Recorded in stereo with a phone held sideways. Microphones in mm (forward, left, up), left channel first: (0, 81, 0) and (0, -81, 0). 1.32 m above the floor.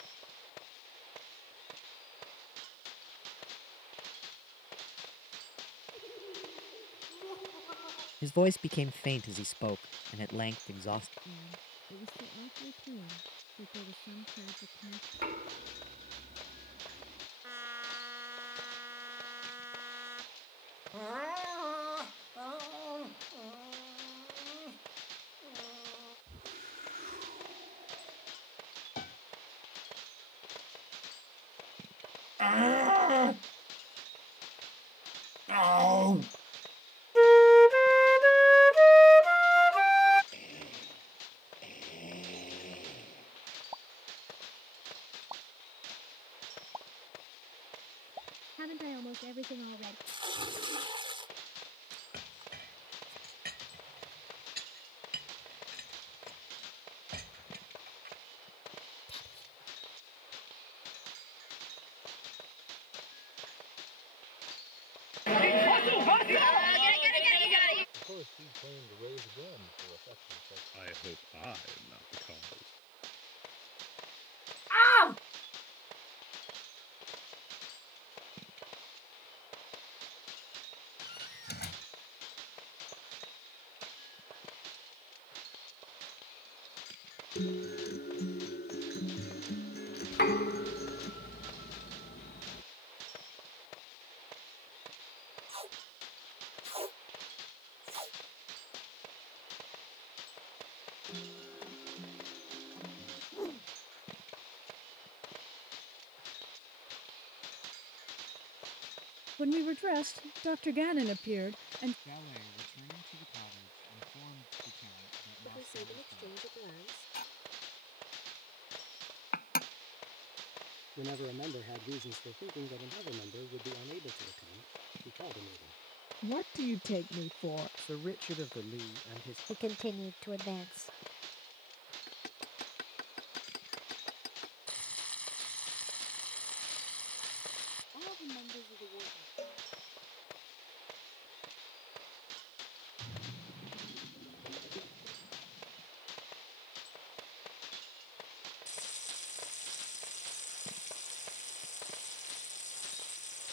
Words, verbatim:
His voice became faint as he spoke, and at length exhausted. And it was so awfully clear that there was some tragic connection. Haven't I almost everything already? Of course, he's playing to raise again for affection. I hope I'm not the cause. Ow! When we were dressed, Doctor Gannon appeared, and Ballet returning to the cottage informed the Count that received an exchange of glance. Whenever a member had reasons for thinking that another member would be unable to attend, he called a meeting. What do you take me for? Sir Richard of the Lee and his... He continued to advance. All the members of the Warden.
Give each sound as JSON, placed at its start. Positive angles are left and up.
{"t": 5.9, "sound": "laughter", "side_deg": 25}
{"t": 8.2, "sound": "a man speaking", "side_deg": 55}
{"t": 11.2, "sound": "a woman speaking", "side_deg": 65}
{"t": 15.1, "sound": "knocking", "side_deg": -60}
{"t": 17.4, "sound": "a trumpet", "side_deg": -15}
{"t": 20.9, "sound": "crying", "side_deg": -5}
{"t": 26.3, "sound": "a whoosh", "side_deg": -60}
{"t": 29.0, "sound": "a piano", "side_deg": 60}
{"t": 32.4, "sound": "a shout", "side_deg": -50}
{"t": 37.1, "sound": "a flute", "side_deg": 0}
{"t": 40.3, "sound": "a blender", "side_deg": 55}
{"t": 43.7, "sound": "a pop", "side_deg": -25}
{"t": 48.6, "sound": "a woman speaking", "side_deg": -80}
{"t": 50.1, "sound": "tearing paper", "side_deg": -30}
{"t": 52.1, "sound": "a clink", "side_deg": -75}
{"t": 59.1, "sound": "whispering", "side_deg": 35}
{"t": 65.3, "sound": "a shout", "side_deg": 55}
{"t": 68.0, "sound": "a man speaking", "side_deg": -45}
{"t": 70.7, "sound": "a man speaking", "side_deg": 0}
{"t": 74.7, "sound": "a shout", "side_deg": 15}
{"t": 81.0, "sound": "a door slam", "side_deg": 85}
{"t": 87.3, "sound": "a guitar", "side_deg": 80}
{"t": 90.1, "sound": "knocking", "side_deg": 85}
{"t": 95.5, "sound": "tape being pulled", "side_deg": -35}
{"t": 101.1, "sound": "a guitar", "side_deg": -10}
{"t": 103.3, "sound": "a whoosh", "side_deg": 20}
{"t": 109.4, "sound": "a woman speaking", "side_deg": -60}
{"t": 112.0, "sound": "a man speaking", "side_deg": 55}
{"t": 115.4, "sound": "a woman speaking", "side_deg": 90}
{"t": 117.2, "sound": "cutlery clinking", "side_deg": 65}
{"t": 121.0, "sound": "a man speaking", "side_deg": -65}
{"t": 126.2, "sound": "a woman speaking", "side_deg": 60}
{"t": 127.8, "sound": "a man speaking", "side_deg": 10}
{"t": 129.5, "sound": "a woman speaking", "side_deg": 5}
{"t": 132.1, "sound": "hammering", "side_deg": 75}
{"t": 134.7, "sound": "frying", "side_deg": 10}
{"t": 137.9, "sound": "a woman speaking", "side_deg": 55}
{"t": 139.4, "sound": "a cowbell", "side_deg": 45}
{"t": 143.0, "sound": "a splash", "side_deg": 60}
{"t": 148.7, "sound": "frying", "side_deg": 50}